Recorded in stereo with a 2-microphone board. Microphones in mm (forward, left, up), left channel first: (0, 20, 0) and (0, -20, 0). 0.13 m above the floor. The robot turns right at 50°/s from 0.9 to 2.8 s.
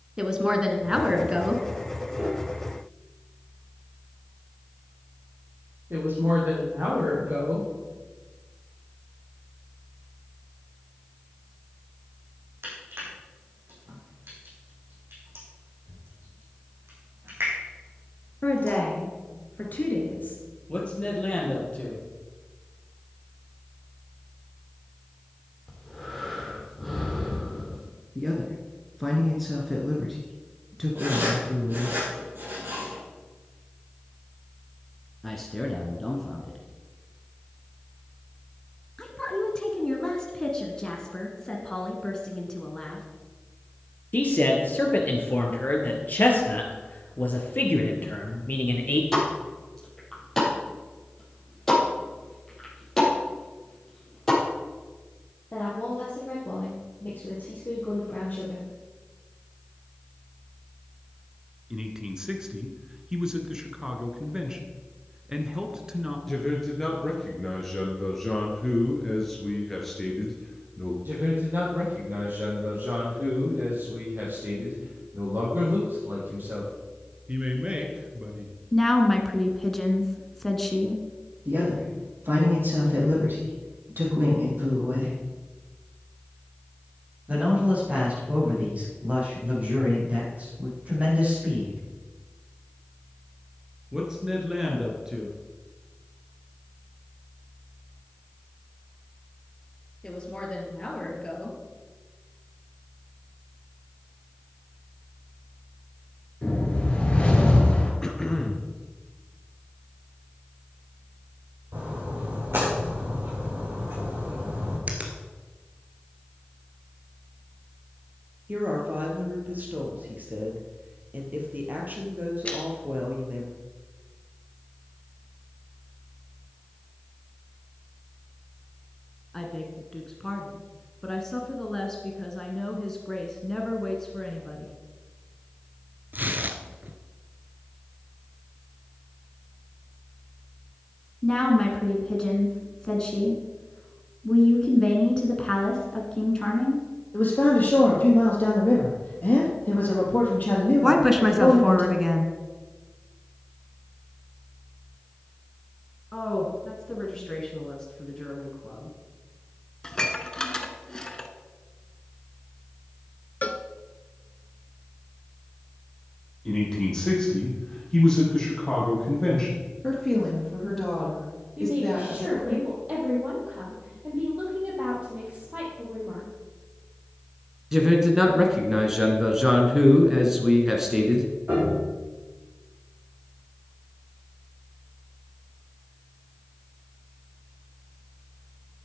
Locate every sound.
0.2 s a woman speaking: 20° right (ahead or behind), 1.4 m; by 1.6 s 30° right (ahead or behind), 1.4 m
2.2 s a piano: 25° right (ahead or behind), 3.5 m; by 2.6 s 45° right (ahead or behind), 3.5 m
5.9 s a woman speaking: 65° right (ahead or behind), 5 m
12.6 s crushing: 80° right, 4.5 m
18.4 s a woman speaking: 50° left (ahead or behind), 2.5 m
20.7 s a man speaking: 30° left (ahead or behind), 4 m
25.7 s breathing: centre (ahead or behind), 3 m
28.1 s a man speaking: centre (ahead or behind), 1.4 m
30.9 s writing: 70° right (ahead or behind), 4.5 m
35.2 s a man speaking: 5° left (ahead or behind), 1.3 m
39.0 s a woman speaking: 15° left (ahead or behind), 1.5 m
44.1 s a man speaking: 50° left (ahead or behind), 2 m
49.1 s a pop: 10° left (ahead or behind), 4.5 m
55.5 s a woman speaking: 45° left (ahead or behind), 3 m
61.7 s a man speaking: 15° right (ahead or behind), 1.3 m
66.3 s a man speaking: 5° left (ahead or behind), 1.8 m
71.0 s a man speaking: 60° right (ahead or behind), 4.5 m
77.3 s a man speaking: 30° right (ahead or behind), 1.8 m
78.7 s a woman speaking: 5° left (ahead or behind), 1.2 m
81.5 s a man speaking: 70° right (ahead or behind), 5 m
87.3 s a man speaking: 40° right (ahead or behind), 6 m
93.9 s a man speaking: 15° right (ahead or behind), 1.8 m
100.0 s a woman speaking: 25° left (ahead or behind), 3 m
106.4 s a whoosh: 30° left (ahead or behind), 2.5 m
108.0 s throat clearing: 15° left (ahead or behind), 1.3 m
111.7 s a splash: 80° right, 6 m
114.9 s a finger snap: 40° right (ahead or behind), 1.7 m
118.5 s a woman speaking: 50° right (ahead or behind), 2.5 m
122.5 s a man speaking: 35° left (ahead or behind), 2.5 m
129.3 s a woman speaking: 10° left (ahead or behind), 1.1 m
136.1 s tearing paper: 55° right (ahead or behind), 0.7 m
141.2 s a woman speaking: 20° left (ahead or behind), 1.5 m
147.1 s a man speaking: 45° left (ahead or behind), 3.5 m
150.8 s a woman speaking: 10° right (ahead or behind), 1.2 m
156.1 s a woman speaking: 15° left (ahead or behind), 1.9 m
159.8 s dishes clattering: 20° left (ahead or behind), 0.9 m
163.4 s a cowbell: 45° left (ahead or behind), 0.7 m
166.4 s a man speaking: 20° left (ahead or behind), 5 m
169.8 s a woman speaking: 5° left (ahead or behind), 3 m
171.6 s a woman speaking: 40° right (ahead or behind), 4 m
177.7 s a man speaking: 10° right (ahead or behind), 1.4 m
181.5 s a piano: 65° right (ahead or behind), 5.5 m